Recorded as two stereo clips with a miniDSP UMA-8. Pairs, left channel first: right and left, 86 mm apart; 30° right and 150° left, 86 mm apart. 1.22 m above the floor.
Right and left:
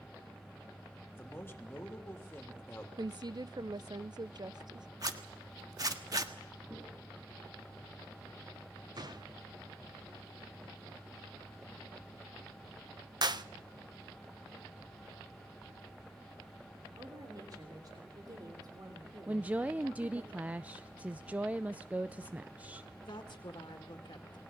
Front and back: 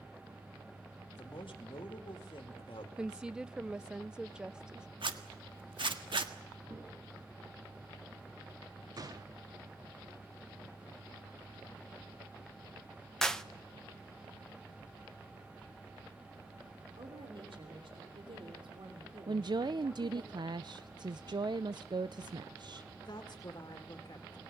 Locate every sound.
1.2 s a man speaking: 25° right, 2.5 m
3.0 s a woman speaking: 70° left, 0.5 m
5.0 s a zipper: 135° left, 1.4 m
6.7 s a crack: 145° left, 8.5 m
9.0 s a gunshot: 115° left, 1.1 m
13.2 s a clap: 55° left, 0.6 m
17.0 s a woman speaking: 135° left, 3 m
19.3 s a woman speaking: 160° left, 0.5 m
23.0 s a woman speaking: 60° right, 2 m